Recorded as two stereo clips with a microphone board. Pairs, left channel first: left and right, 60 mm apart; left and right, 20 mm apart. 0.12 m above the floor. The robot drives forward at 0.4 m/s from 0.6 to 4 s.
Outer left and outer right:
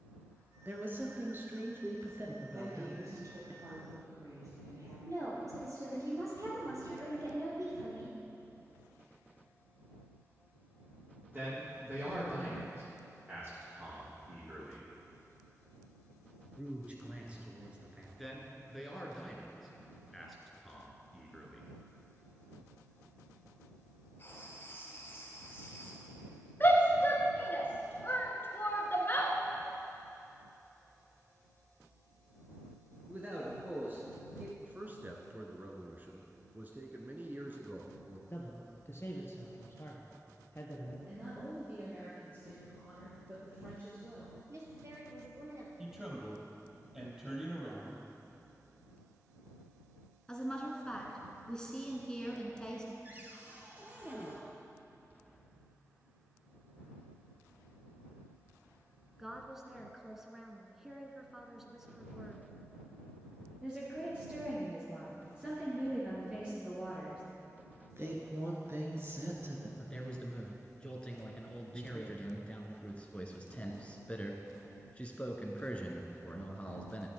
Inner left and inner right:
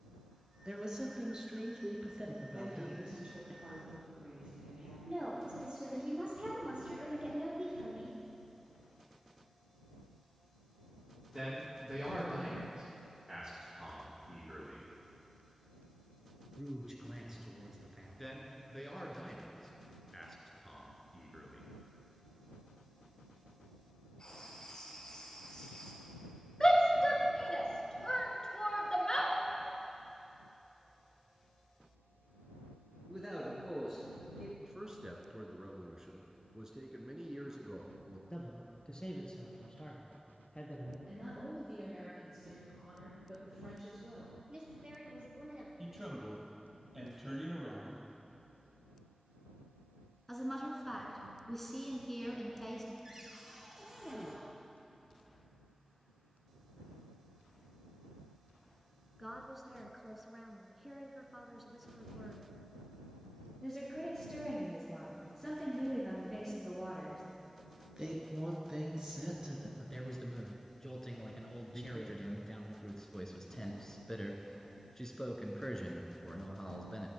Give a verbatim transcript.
There was something strangely pathetic about Maggie, them. this is your time for grace and No, happiness. said the servant, you must have the mustard or make it no meat for me. Then they are diamonds? Asked Tom eagerly. Rouge glanced towards the panel. Then they are diamonds? Asked Tom eagerly. Mister Penis, turn toward the mouth. Without a post, it... The first step toward the revolution was taken many years ago. Dublin, to save itself from starving, had been... And not only the Americans bid for honor, but the French as well. Mister America was born of... He trembled, and turning around... As a matter of fact, we see and hear and taste... God was there, close around them, hearing her father's whispered word. There's a great stirring in this lot, something moving on the face of the waters. Take what they said to them. But there was the moon, jolting like an old chariot down. Ruth's voice was tense, bitter. She spoke in Persian for Nohal's benefit.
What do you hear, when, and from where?
0.7 s a woman speaking: 35° right (ahead or behind), 1.9 m; by 3.5 s 45° right (ahead or behind), 1.6 m
2.5 s a woman speaking: 65° right (ahead or behind), 3.5 m
5.1 s a woman speaking: 65° right (ahead or behind), 3 m
11.3 s a man speaking: 40° right (ahead or behind), 4.5 m
16.6 s a man speaking: 25° right (ahead or behind), 2 m
18.2 s a man speaking: centre (ahead or behind), 1.9 m
24.2 s writing: 35° left (ahead or behind), 2 m
26.6 s a shout: 35° left (ahead or behind), 1.6 m
33.1 s a man speaking: 30° right (ahead or behind), 1.9 m
34.6 s a man speaking: 30° right (ahead or behind), 1.3 m
38.3 s a man speaking: 45° left (ahead or behind), 2 m
41.1 s a woman speaking: 35° right (ahead or behind), 2 m
44.5 s a woman speaking: 55° right (ahead or behind), 3 m
45.8 s a man speaking: 10° right (ahead or behind), 3.5 m
50.3 s a woman speaking: 10° left (ahead or behind), 1.4 m
53.0 s a cupboard door: 30° right (ahead or behind), 1.5 m
59.2 s a woman speaking: 5° right (ahead or behind), 1.1 m
63.6 s a woman speaking: 15° right (ahead or behind), 2.5 m
68.0 s a woman speaking: 45° right (ahead or behind), 2.0 m
69.8 s a man speaking: 15° left (ahead or behind), 1.9 m
71.7 s a man speaking: 20° left (ahead or behind), 1.4 m